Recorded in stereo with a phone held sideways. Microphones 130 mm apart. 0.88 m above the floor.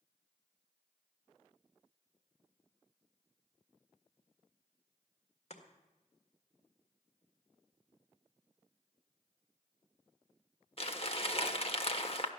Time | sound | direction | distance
5.5 | chopping | 55° left (ahead or behind) | 1.8 m
10.8 | crumpling | 45° left (ahead or behind) | 1.1 m